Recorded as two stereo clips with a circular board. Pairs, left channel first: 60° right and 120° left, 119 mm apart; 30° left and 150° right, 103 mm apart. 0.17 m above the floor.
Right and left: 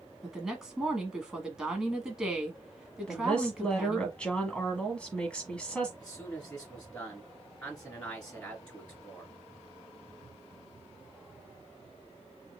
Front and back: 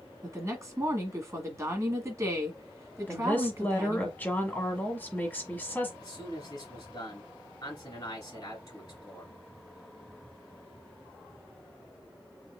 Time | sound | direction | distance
0.2 | a woman speaking | 160° right | 1.2 m
3.1 | a woman speaking | 5° left | 1.2 m
6.0 | a man speaking | 15° left | 2.0 m